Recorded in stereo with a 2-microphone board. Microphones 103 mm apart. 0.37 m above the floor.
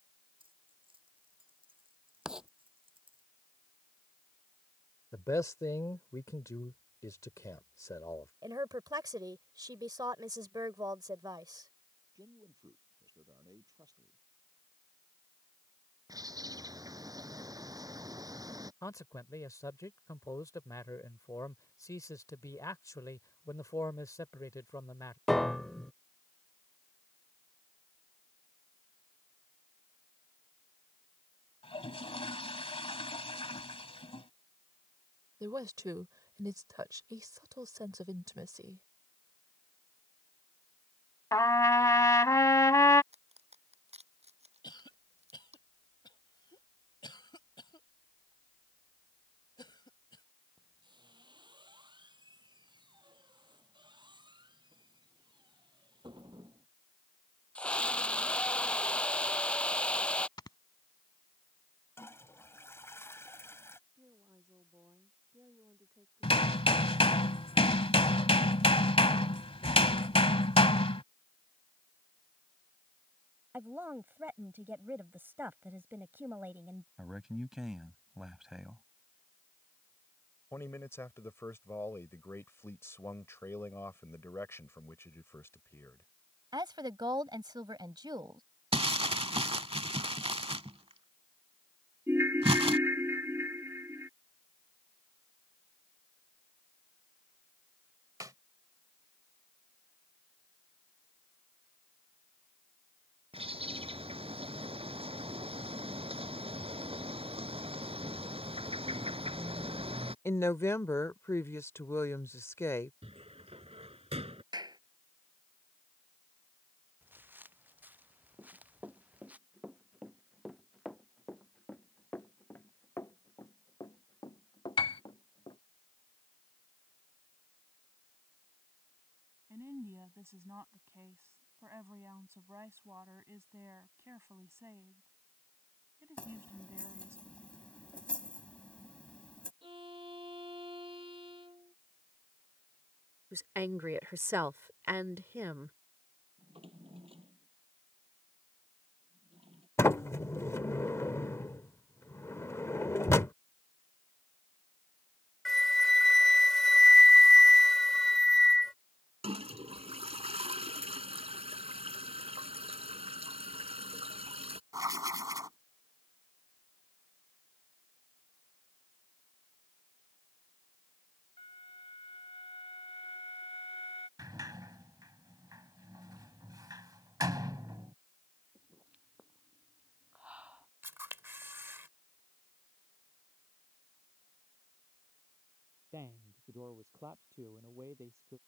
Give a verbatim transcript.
The best thing we can do is to camp, said Olive. In her perplexity, she besought Missus Bergwald's advice. Genuine fruit, Mister Darnay, trust me. Consequently, a subject composed of matter and form ceases to be actually when the form is separated from the matter. There was, too, in its touch a subtle sense of intimacy. I've long threatened to get rid of the stuff that has been accumulating in... I reckon you can, laughed Hale. Twenty minutes after the first volley, the great fleet swung trailing off in the direction from which it had first appeared. As for the gold and silver and jewels... In November, previous to William's escape, in India, this is not the case, for every ounce of rice water is there carefully saved. It is used in various ways. Was angry at herself and him. Bang! The door was clapped to, and away they stood.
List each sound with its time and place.
0.4 s keys jangling: 55° right (ahead or behind)
2.2 s writing: 5° right (ahead or behind)
5.1 s a man speaking: 30° left (ahead or behind)
8.4 s a woman speaking: 40° right (ahead or behind)
12.2 s a man speaking: 35° right (ahead or behind)
16.1 s a bird: 35° right (ahead or behind)
18.8 s a man speaking: 30° left (ahead or behind)
25.3 s a piano: centre (ahead or behind)
31.6 s a toilet flushing: 65° left (ahead or behind)
35.4 s a woman speaking: 35° right (ahead or behind)
41.3 s a trumpet: 30° left (ahead or behind)
43.1 s a crack: 85° right
44.6 s a cough: 45° left (ahead or behind)
50.6 s a squeak: 45° right (ahead or behind)
57.5 s a scream: 10° left (ahead or behind)
60.4 s snoring: 40° left (ahead or behind)
62.0 s a toilet flushing: 25° left (ahead or behind)
64.0 s a woman speaking: 30° right (ahead or behind)
66.2 s hammering: 65° left (ahead or behind)
73.5 s a woman speaking: 20° right (ahead or behind)
77.0 s a man speaking: 5° right (ahead or behind)
80.5 s a man speaking: 25° left (ahead or behind)
86.5 s a woman speaking: 40° right (ahead or behind)
88.7 s crumpling: 65° right (ahead or behind)
92.1 s a ringtone: 25° right (ahead or behind)
98.2 s a snare drum: 35° right (ahead or behind)
103.3 s a bird: 60° right (ahead or behind)
110.2 s a woman speaking: 25° left (ahead or behind)
113.0 s a cupboard door: 70° right (ahead or behind)
114.5 s a clap: 40° right (ahead or behind)
117.0 s footsteps: 20° right (ahead or behind); by 119.4 s 15° right (ahead or behind)
118.4 s running footsteps: 20° right (ahead or behind); by 125.6 s 45° left (ahead or behind)
124.8 s a piano: 50° left (ahead or behind)
129.5 s a woman speaking: 25° right (ahead or behind)
136.2 s keys jangling: 10° left (ahead or behind)
139.6 s a violin: 55° right (ahead or behind)
143.3 s a woman speaking: 25° right (ahead or behind)
146.4 s a drawer: 60° right (ahead or behind)
149.8 s a sliding door: 25° left (ahead or behind)
155.4 s a flute: 5° left (ahead or behind)
159.2 s a toilet flushing: 70° right (ahead or behind)
164.7 s writing: 35° right (ahead or behind)
171.4 s a flute: 65° left (ahead or behind)
174.2 s a sliding door: 35° right (ahead or behind)
178.6 s a pop: 10° right (ahead or behind)
180.8 s a camera shutter: 20° right (ahead or behind)
185.9 s a man speaking: 25° right (ahead or behind)